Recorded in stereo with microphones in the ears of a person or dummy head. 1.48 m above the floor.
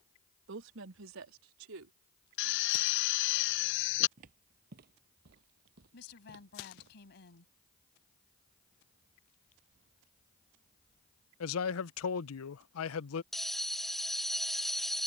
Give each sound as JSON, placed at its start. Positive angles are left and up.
{"t": 0.5, "sound": "a woman speaking", "side_deg": -60}
{"t": 2.4, "sound": "a drill", "side_deg": 65}
{"t": 4.2, "sound": "footsteps", "side_deg": -45}
{"t": 5.9, "sound": "a woman speaking", "side_deg": 60}
{"t": 11.4, "sound": "a man speaking", "side_deg": 85}
{"t": 13.3, "sound": "a bell", "side_deg": 0}